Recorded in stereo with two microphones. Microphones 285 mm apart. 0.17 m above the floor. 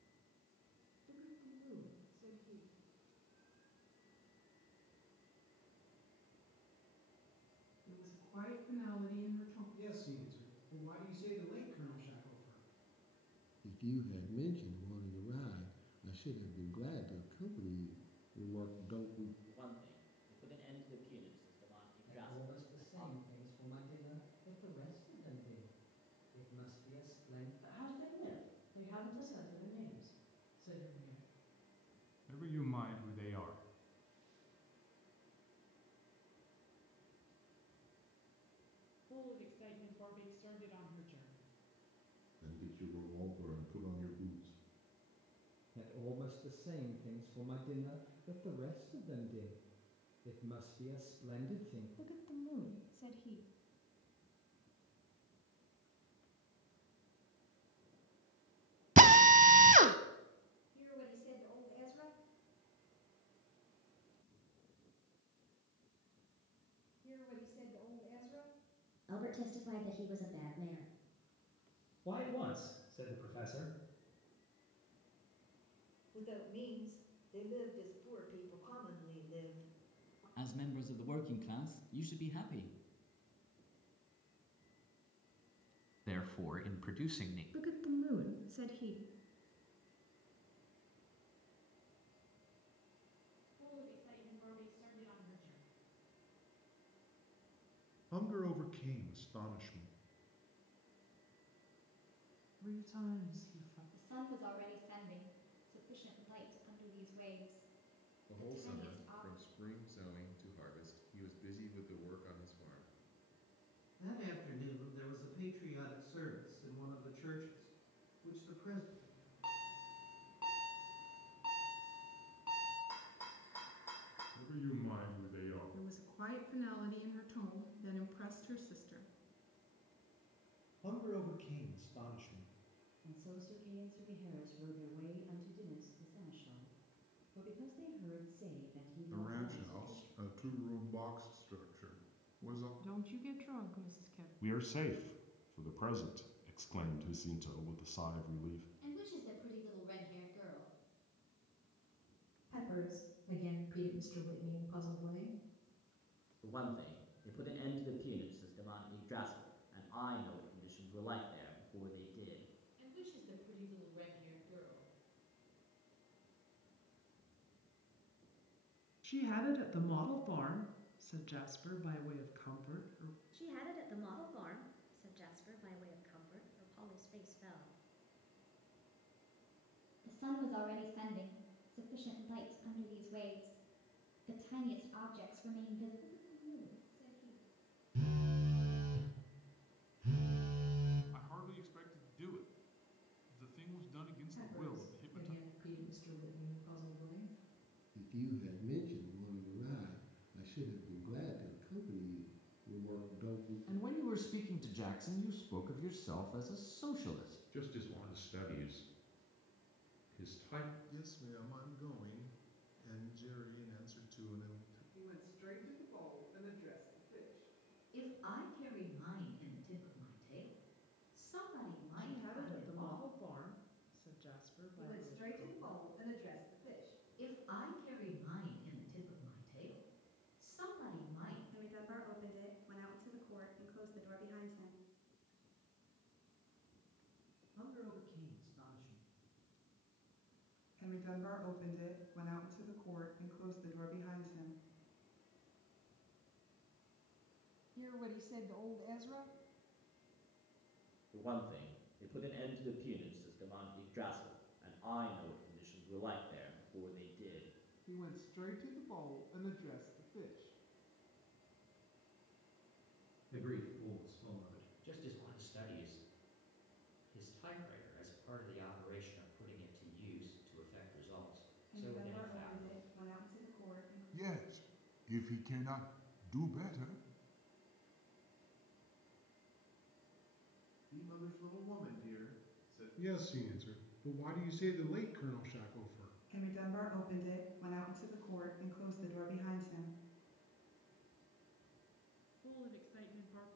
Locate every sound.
1.1 s a woman speaking: 65° right (ahead or behind), 4.5 m
7.9 s a woman speaking: 75° left (ahead or behind), 8 m
9.7 s a man speaking: 60° left (ahead or behind), 6.5 m
13.6 s a man speaking: 20° left (ahead or behind), 1.5 m
19.5 s a man speaking: centre (ahead or behind), 4 m
22.1 s a man speaking: 50° left (ahead or behind), 6 m
27.6 s a woman speaking: 70° left (ahead or behind), 8 m
32.3 s a man speaking: 5° left (ahead or behind), 1.4 m
39.1 s a woman speaking: 20° left (ahead or behind), 3.5 m
42.4 s a man speaking: 55° right (ahead or behind), 2.5 m
45.8 s a man speaking: 20° right (ahead or behind), 1.7 m
52.0 s a woman speaking: 20° left (ahead or behind), 1.1 m
59.0 s a drill: 25° right (ahead or behind), 0.6 m
60.8 s a woman speaking: 60° left (ahead or behind), 5 m
67.0 s a woman speaking: 10° left (ahead or behind), 3.5 m
69.1 s a woman speaking: 15° right (ahead or behind), 2.5 m
72.0 s a man speaking: 15° left (ahead or behind), 4.5 m
76.1 s a woman speaking: 25° left (ahead or behind), 4.5 m
80.4 s a man speaking: 30° left (ahead or behind), 1.2 m
86.1 s a man speaking: 5° left (ahead or behind), 1.1 m
87.5 s a woman speaking: 50° right (ahead or behind), 1.8 m
93.6 s a woman speaking: 80° left, 7 m
98.1 s a man speaking: 5° left (ahead or behind), 1.9 m
102.6 s a woman speaking: 10° right (ahead or behind), 1.6 m
103.9 s a woman speaking: 70° right (ahead or behind), 3.5 m
108.3 s a man speaking: 45° left (ahead or behind), 2.5 m
114.0 s a man speaking: 80° left, 7.5 m
118.9 s a bell: 90° left, 4.5 m
122.9 s a rattle: 5° left (ahead or behind), 4 m
124.3 s a man speaking: 65° left (ahead or behind), 3 m
125.7 s a woman speaking: 45° left (ahead or behind), 2 m
130.8 s a man speaking: 25° left (ahead or behind), 3.5 m
133.0 s a woman speaking: 30° right (ahead or behind), 4.5 m
139.1 s a man speaking: 10° right (ahead or behind), 2.5 m
142.8 s a woman speaking: 5° right (ahead or behind), 1.5 m
144.4 s a man speaking: 25° left (ahead or behind), 1.2 m
148.8 s a woman speaking: 75° left (ahead or behind), 5 m
152.5 s a woman speaking: 70° left (ahead or behind), 8.5 m
156.4 s a man speaking: 10° left (ahead or behind), 2.5 m
162.8 s a woman speaking: 55° right (ahead or behind), 5 m
169.0 s a woman speaking: 40° left (ahead or behind), 1.3 m
173.3 s a woman speaking: 5° right (ahead or behind), 3 m
180.0 s a woman speaking: 30° right (ahead or behind), 2 m
186.0 s a woman speaking: 45° left (ahead or behind), 6 m
187.9 s a phone buzzing: 70° right (ahead or behind), 1.6 m
191.1 s a man speaking: centre (ahead or behind), 1.7 m
194.3 s a woman speaking: 60° left (ahead or behind), 7 m
197.9 s a man speaking: 35° right (ahead or behind), 2 m
203.7 s a man speaking: 15° left (ahead or behind), 1.2 m
207.5 s a man speaking: 35° left (ahead or behind), 3 m
210.9 s a man speaking: 15° left (ahead or behind), 2 m
214.9 s a woman speaking: 70° left (ahead or behind), 9 m
217.9 s a woman speaking: 50° left (ahead or behind), 7 m
222.0 s a woman speaking: 15° left (ahead or behind), 2.5 m
224.8 s a woman speaking: 65° left (ahead or behind), 8.5 m
227.2 s a woman speaking: 50° left (ahead or behind), 7.5 m
231.5 s a woman speaking: 55° right (ahead or behind), 3 m
237.6 s a man speaking: 45° right (ahead or behind), 3 m
240.8 s a woman speaking: 65° left (ahead or behind), 3.5 m
247.8 s a woman speaking: 15° right (ahead or behind), 1.0 m
251.1 s a man speaking: 10° right (ahead or behind), 3.5 m
257.9 s a woman speaking: 15° left (ahead or behind), 1.3 m
263.3 s a man speaking: 55° left (ahead or behind), 9 m
264.8 s a man speaking: 55° left (ahead or behind), 5 m
271.7 s a woman speaking: 65° left (ahead or behind), 3.5 m
274.1 s a man speaking: 15° right (ahead or behind), 1.2 m
280.9 s a man speaking: 60° left (ahead or behind), 7 m
283.0 s a man speaking: 40° left (ahead or behind), 2.5 m
286.3 s a woman speaking: 60° left (ahead or behind), 4 m
292.4 s a woman speaking: 55° left (ahead or behind), 2 m